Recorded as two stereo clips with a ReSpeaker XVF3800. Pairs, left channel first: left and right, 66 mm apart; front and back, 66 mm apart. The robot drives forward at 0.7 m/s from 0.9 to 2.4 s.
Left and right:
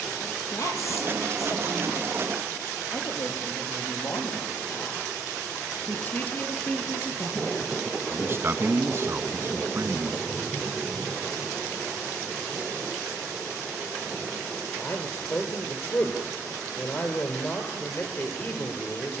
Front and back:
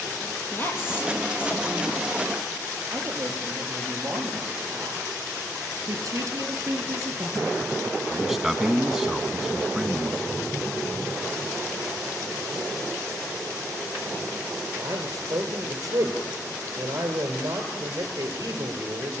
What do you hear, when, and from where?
0.5 s a woman speaking: 55° left, 5 m; by 2.2 s 65° left, 4.5 m
2.9 s a man speaking: 120° left, 6.5 m
5.9 s a woman speaking: 150° left, 4.5 m
8.1 s a man speaking: 95° right, 1.3 m
14.8 s a man speaking: 145° left, 3.5 m